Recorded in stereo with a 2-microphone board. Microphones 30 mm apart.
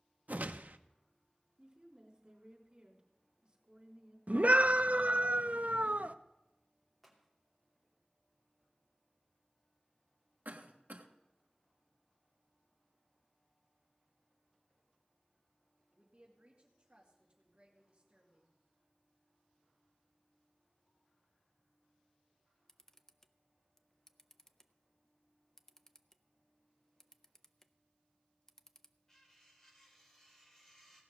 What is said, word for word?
In a few minutes they reappeared, escorting the infant. No! It would be a breach of trust which would greatly disturb me.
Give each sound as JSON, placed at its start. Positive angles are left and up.
{"t": 0.3, "sound": "a whoosh", "side_deg": -70, "distance_m": 0.6}
{"t": 1.6, "sound": "a woman speaking", "side_deg": -35, "distance_m": 3.5}
{"t": 4.3, "sound": "a scream", "side_deg": -55, "distance_m": 0.6}
{"t": 7.0, "sound": "a crack", "side_deg": 0, "distance_m": 2.5}
{"t": 10.4, "sound": "a cough", "side_deg": -75, "distance_m": 1.5}
{"t": 15.9, "sound": "a woman speaking", "side_deg": -30, "distance_m": 2.5}
{"t": 22.7, "sound": "a camera shutter", "side_deg": 15, "distance_m": 0.6}
{"t": 29.1, "sound": "cutlery clinking", "side_deg": 15, "distance_m": 3.5}